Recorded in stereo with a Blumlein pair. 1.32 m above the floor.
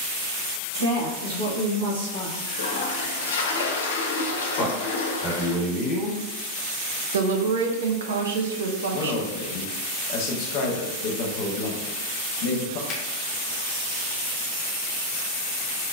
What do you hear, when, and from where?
0.8 s a woman speaking: 60° right, 1.4 m
2.5 s a toilet flushing: 60° left, 0.5 m
4.6 s a man speaking: 35° left, 1.2 m
7.1 s a woman speaking: 60° right, 0.6 m
8.9 s a man speaking: 45° left, 0.8 m
12.9 s a finger snap: 30° left, 1.1 m